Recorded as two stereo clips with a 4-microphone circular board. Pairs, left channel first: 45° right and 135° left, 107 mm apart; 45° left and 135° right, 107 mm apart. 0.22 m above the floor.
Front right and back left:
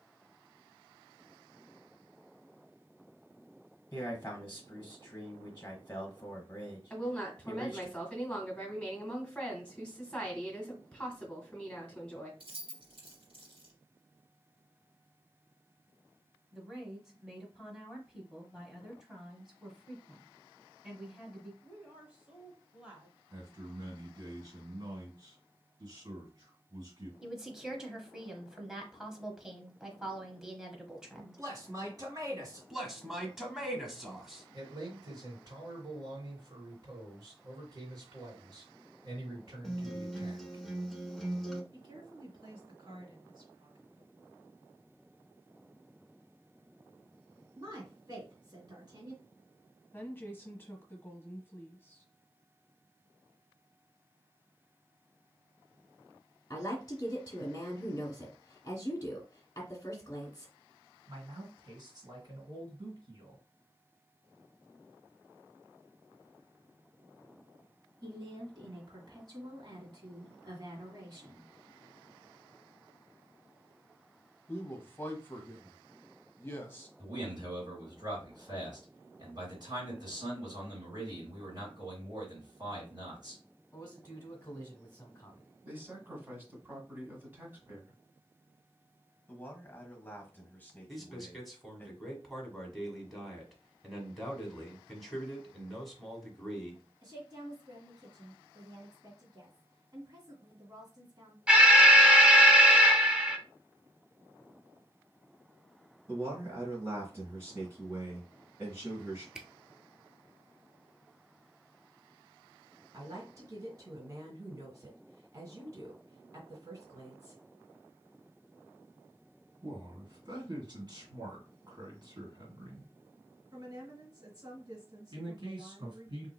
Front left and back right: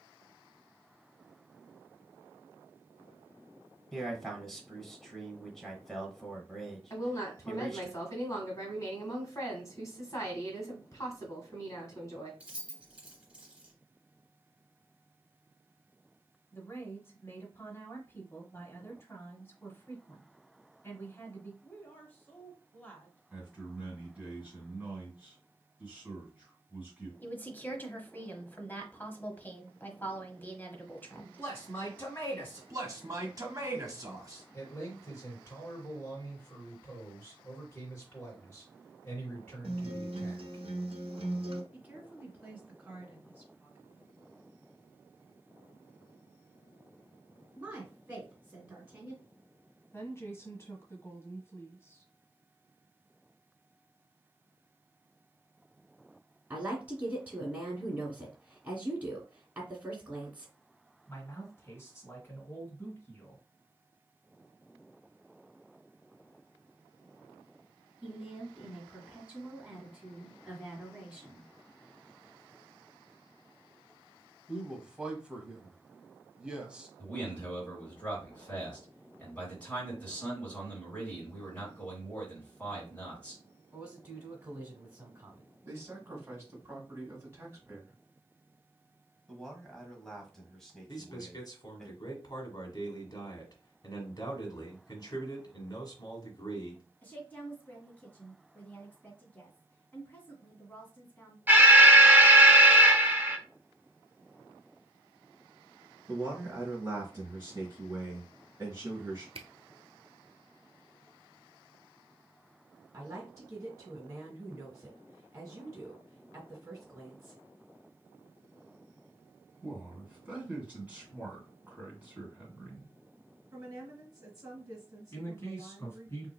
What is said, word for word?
Here I found a spruce tree which I felled for a bridge. I will not torment myself any longer by remaining among friends whose society it is impossible for me now to enjoy. The raids made upon our people by other tribes were frequent, and we had to be... We are so glad. After many days and nights, the search was given. You would secure to her freedom from that possible pain by following the inevitable trend. Bless my tomato sauce! Bless my tomato sauce! At length, his intolerable longing for repose overcame his politeness, and he returned to the attack. He carefully placed the card in his pocket. My faith, said D'Artagnan. Then Jason took the golden fleece. I like to give it to a man who knows it, as you do, at the first glance. My mouth tastes like an old boot heel. He lived in a perpetual attitude of adoration. We will fight for him. Yes. The wind, however, was dropping fast, and by the time that the sun was on the meridian, we were not going more than five knots. Or was it due to a collision with some comet? They sacrificed the property of the taxpayer. The water adder laughed in her snaky These biscuits way, formed a great part of our daily diet, and undoubtedly contributed in no small degree. A shakedown was squared in the kitchen for the unexpected guests, and presently the Ralstons found... The water adder laughed in her snaky way, and showed her... Sh I like to give it to a man who knows it, as you do, at the first glance. Well, if that isn't smart, cried Sir Henry. From an eminence at some distance... In the case of Peter...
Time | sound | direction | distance
3.9 | a man speaking | 40° right | 1.0 m
6.9 | a woman speaking | 30° left | 1.9 m
12.4 | keys jangling | 150° left | 1.8 m
16.5 | a woman speaking | 55° left | 1.0 m
21.6 | a woman speaking | 80° left | 1.5 m
23.3 | a man speaking | 155° left | 2.5 m
27.2 | a woman speaking | 60° left | 0.9 m
31.4 | a man speaking | 105° left | 2 m
32.7 | a man speaking | 140° right | 1.2 m
34.5 | a man speaking | 110° left | 2.5 m
39.6 | a guitar | 135° right | 0.9 m
41.7 | a woman speaking | 155° left | 2 m
47.5 | a woman speaking | 160° left | 2 m
49.9 | a woman speaking | 5° left | 1.1 m
56.5 | a woman speaking | 75° right | 1.3 m
61.1 | a man speaking | 105° left | 2.5 m
68.0 | a woman speaking | 150° left | 1.8 m
74.5 | a man speaking | 70° right | 1.1 m
77.0 | a man speaking | 120° left | 2.5 m
83.7 | a man speaking | 90° right | 1.3 m
85.7 | a man speaking | 175° right | 1.6 m
89.3 | a man speaking | 30° right | 1.2 m
90.9 | a man speaking | 45° left | 1.4 m
97.0 | a woman speaking | 115° left | 2 m
101.5 | an alarm | 165° right | 0.8 m
106.1 | a man speaking | 175° right | 1.8 m
109.3 | a camera shutter | 140° right | 0.8 m
112.9 | a woman speaking | 170° left | 2.5 m
119.6 | a man speaking | 155° left | 2.5 m
123.5 | a woman speaking | 165° left | 2 m
125.1 | a man speaking | 105° left | 2.5 m